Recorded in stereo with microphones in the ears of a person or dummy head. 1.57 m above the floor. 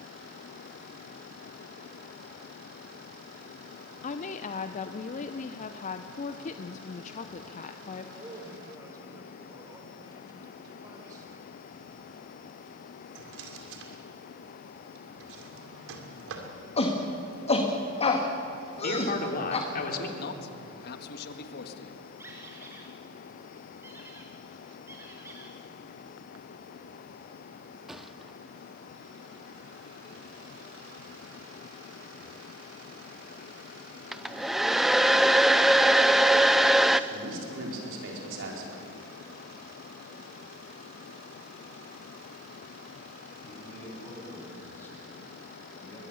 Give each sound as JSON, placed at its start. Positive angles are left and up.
{"t": 4.0, "sound": "a woman speaking", "side_deg": 45, "distance_m": 0.7}
{"t": 8.1, "sound": "a man speaking", "side_deg": -20, "distance_m": 5.0}
{"t": 13.2, "sound": "a drawer", "side_deg": -70, "distance_m": 2.5}
{"t": 16.8, "sound": "a shout", "side_deg": 30, "distance_m": 2.0}
{"t": 18.8, "sound": "a man speaking", "side_deg": 55, "distance_m": 3.5}
{"t": 20.2, "sound": "a man speaking", "side_deg": 70, "distance_m": 1.8}
{"t": 22.2, "sound": "a squeak", "side_deg": -15, "distance_m": 3.0}
{"t": 27.9, "sound": "a thud", "side_deg": 0, "distance_m": 1.6}
{"t": 34.1, "sound": "a hair dryer", "side_deg": -5, "distance_m": 0.5}
{"t": 37.1, "sound": "a man speaking", "side_deg": -75, "distance_m": 4.5}
{"t": 43.4, "sound": "a man speaking", "side_deg": 15, "distance_m": 9.5}